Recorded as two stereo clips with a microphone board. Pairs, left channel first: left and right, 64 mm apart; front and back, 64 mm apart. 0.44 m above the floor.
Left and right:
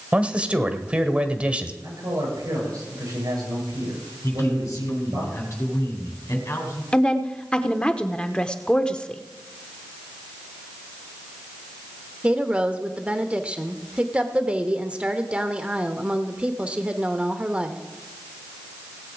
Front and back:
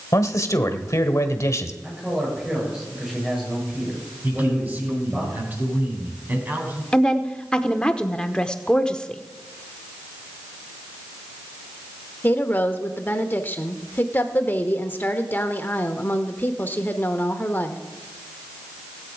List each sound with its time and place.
0.1 s a man speaking: 20° right, 1.4 m
1.8 s a man speaking: 105° right, 8.5 m
4.2 s a man speaking: 120° left, 4 m
6.9 s a woman speaking: 50° left, 0.9 m
12.2 s a woman speaking: 30° right, 1.0 m